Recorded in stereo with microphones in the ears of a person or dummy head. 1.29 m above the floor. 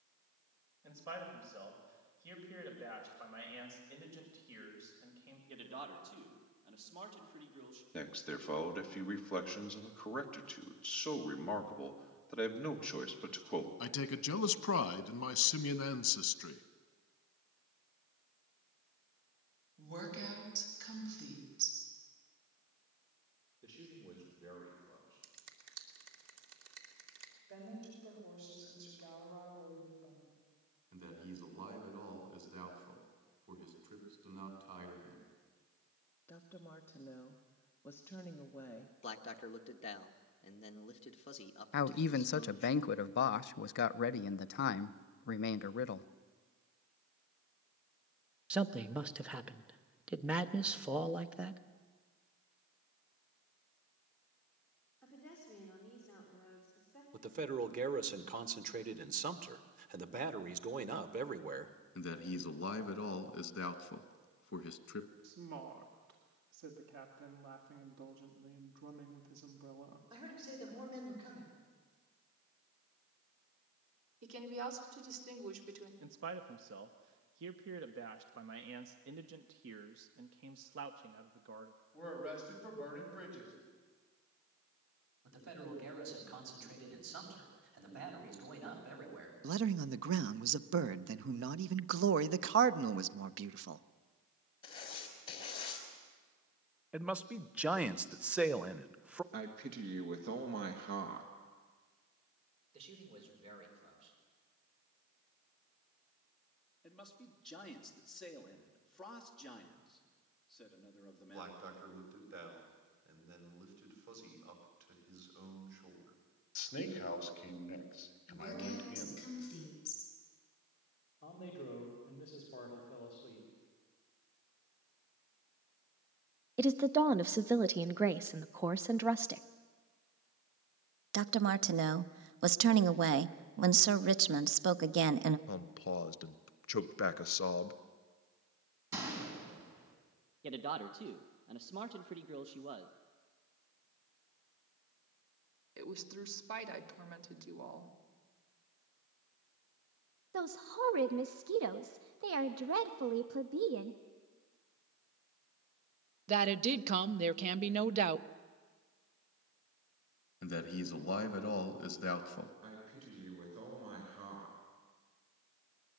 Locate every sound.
0.8 s a man speaking: 15° right (ahead or behind), 6 m
5.5 s a man speaking: 40° right (ahead or behind), 3 m
7.9 s a man speaking: 10° left (ahead or behind), 2 m
13.8 s a man speaking: 85° left, 1.0 m
19.8 s a woman speaking: 70° right (ahead or behind), 7.5 m
23.6 s a man speaking: 20° right (ahead or behind), 3.5 m
25.2 s a finger snap: 80° right, 2.5 m
27.5 s a woman speaking: 80° right, 6.5 m
30.9 s a man speaking: 50° right (ahead or behind), 5 m
36.3 s a woman speaking: 15° left (ahead or behind), 1.3 m
39.0 s a man speaking: 35° left (ahead or behind), 1.3 m
41.7 s a man speaking: 60° left (ahead or behind), 0.6 m
48.5 s a man speaking: 5° right (ahead or behind), 0.7 m
55.0 s a woman speaking: 10° left (ahead or behind), 4 m
57.1 s a man speaking: 40° right (ahead or behind), 1.1 m
62.0 s a man speaking: 65° left (ahead or behind), 1.6 m
65.2 s a woman speaking: 75° right (ahead or behind), 1.7 m
70.1 s a man speaking: 30° right (ahead or behind), 5 m
74.2 s a woman speaking: 75° right (ahead or behind), 3.5 m
76.0 s a man speaking: 65° right (ahead or behind), 0.9 m
81.9 s a man speaking: 5° right (ahead or behind), 8 m
85.2 s a man speaking: 80° right, 7 m
89.4 s a man speaking: 70° right (ahead or behind), 0.7 m
94.6 s writing: 30° left (ahead or behind), 3.5 m
96.9 s a man speaking: 5° right (ahead or behind), 0.6 m
99.3 s a man speaking: 60° right (ahead or behind), 1.6 m
102.7 s a man speaking: 35° right (ahead or behind), 5.5 m
106.8 s a man speaking: 5° left (ahead or behind), 3 m
111.3 s a man speaking: 70° right (ahead or behind), 5.5 m
116.5 s a man speaking: 45° left (ahead or behind), 3 m
118.3 s a woman speaking: 30° left (ahead or behind), 10 m
121.2 s a man speaking: 40° left (ahead or behind), 3 m
126.6 s a woman speaking: 15° right (ahead or behind), 0.6 m
131.1 s a woman speaking: 75° right (ahead or behind), 0.5 m
135.5 s a man speaking: 70° left (ahead or behind), 0.7 m
138.9 s a gunshot: 15° right (ahead or behind), 4 m
140.4 s a man speaking: 35° right (ahead or behind), 0.7 m
145.8 s a woman speaking: 65° right (ahead or behind), 1.5 m
150.3 s a woman speaking: 75° right (ahead or behind), 0.7 m
156.3 s a woman speaking: 45° right (ahead or behind), 0.6 m
160.4 s a man speaking: 55° left (ahead or behind), 1.5 m
162.6 s a man speaking: 50° right (ahead or behind), 5 m